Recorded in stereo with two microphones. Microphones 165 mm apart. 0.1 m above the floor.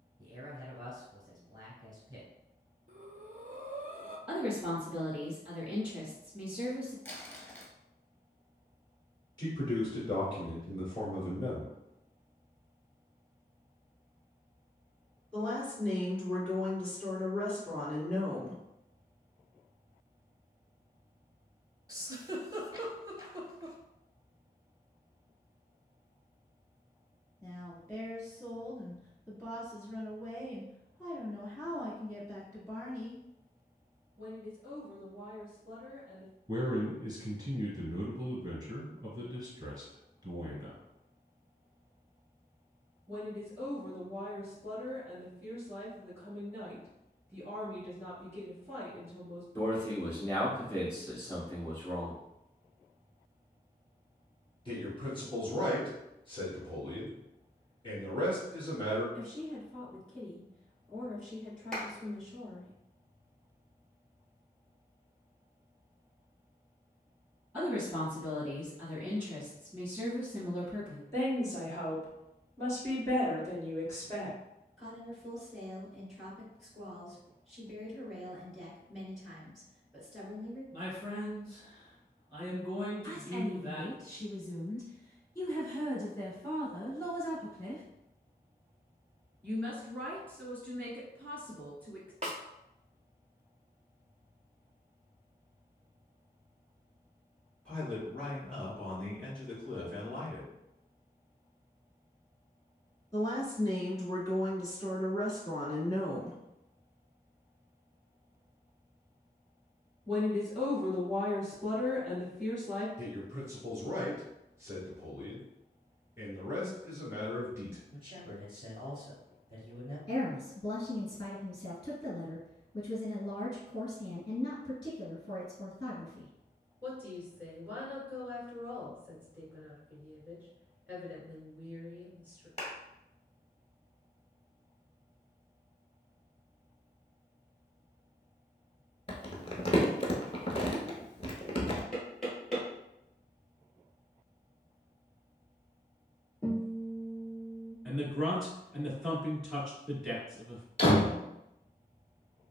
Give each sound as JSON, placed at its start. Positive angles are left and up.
{"t": 0.2, "sound": "a man speaking", "side_deg": -25, "distance_m": 1.2}
{"t": 2.9, "sound": "breathing", "side_deg": -50, "distance_m": 0.6}
{"t": 4.3, "sound": "a woman speaking", "side_deg": -5, "distance_m": 1.9}
{"t": 7.0, "sound": "crumpling", "side_deg": 15, "distance_m": 0.7}
{"t": 9.4, "sound": "a man speaking", "side_deg": 25, "distance_m": 1.3}
{"t": 15.3, "sound": "a woman speaking", "side_deg": 10, "distance_m": 1.9}
{"t": 21.9, "sound": "a giggle", "side_deg": -25, "distance_m": 0.6}
{"t": 27.4, "sound": "a woman speaking", "side_deg": 15, "distance_m": 1.3}
{"t": 34.2, "sound": "a woman speaking", "side_deg": -10, "distance_m": 1.8}
{"t": 36.5, "sound": "a man speaking", "side_deg": -25, "distance_m": 1.4}
{"t": 43.1, "sound": "a woman speaking", "side_deg": -15, "distance_m": 1.7}
{"t": 49.5, "sound": "a man speaking", "side_deg": 15, "distance_m": 1.8}
{"t": 54.6, "sound": "a man speaking", "side_deg": 30, "distance_m": 1.6}
{"t": 59.1, "sound": "a woman speaking", "side_deg": 5, "distance_m": 1.6}
{"t": 61.7, "sound": "a clap", "side_deg": 5, "distance_m": 1.6}
{"t": 67.5, "sound": "a woman speaking", "side_deg": -10, "distance_m": 2.0}
{"t": 71.1, "sound": "a woman speaking", "side_deg": 15, "distance_m": 1.9}
{"t": 74.8, "sound": "a woman speaking", "side_deg": 0, "distance_m": 1.7}
{"t": 80.7, "sound": "a man speaking", "side_deg": -20, "distance_m": 1.8}
{"t": 83.0, "sound": "a woman speaking", "side_deg": 20, "distance_m": 1.1}
{"t": 89.4, "sound": "a woman speaking", "side_deg": 10, "distance_m": 1.4}
{"t": 92.2, "sound": "a snare drum", "side_deg": -45, "distance_m": 0.7}
{"t": 97.7, "sound": "a man speaking", "side_deg": 5, "distance_m": 2.0}
{"t": 103.1, "sound": "a woman speaking", "side_deg": 20, "distance_m": 1.2}
{"t": 110.1, "sound": "a woman speaking", "side_deg": 5, "distance_m": 1.5}
{"t": 113.0, "sound": "a man speaking", "side_deg": -15, "distance_m": 1.2}
{"t": 117.9, "sound": "a man speaking", "side_deg": 35, "distance_m": 1.6}
{"t": 120.1, "sound": "a woman speaking", "side_deg": 25, "distance_m": 1.9}
{"t": 126.8, "sound": "a woman speaking", "side_deg": -10, "distance_m": 1.4}
{"t": 132.6, "sound": "a clap", "side_deg": 40, "distance_m": 1.2}
{"t": 139.1, "sound": "crumpling", "side_deg": 35, "distance_m": 0.6}
{"t": 141.9, "sound": "knocking", "side_deg": 5, "distance_m": 2.0}
{"t": 146.4, "sound": "a guitar", "side_deg": 15, "distance_m": 1.9}
{"t": 147.8, "sound": "a man speaking", "side_deg": 0, "distance_m": 1.2}
{"t": 150.8, "sound": "a door slam", "side_deg": 35, "distance_m": 1.2}